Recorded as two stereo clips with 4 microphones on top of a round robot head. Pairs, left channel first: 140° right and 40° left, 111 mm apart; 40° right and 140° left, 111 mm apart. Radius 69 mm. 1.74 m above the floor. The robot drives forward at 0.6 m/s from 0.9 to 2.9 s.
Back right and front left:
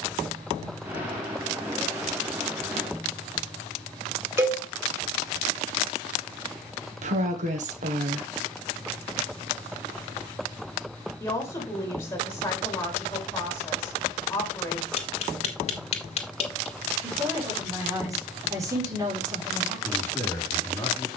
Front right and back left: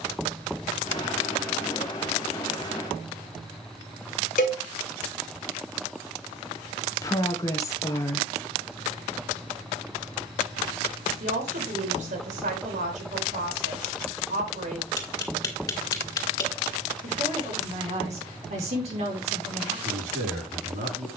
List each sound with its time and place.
4.4 s a cowbell: 25° right, 1.9 m
7.0 s a woman speaking: 20° left, 1.9 m
11.2 s a woman speaking: 150° left, 5 m
15.0 s tapping: 105° right, 2.5 m
17.0 s a woman speaking: 105° left, 4.5 m
19.9 s a man speaking: 160° left, 5 m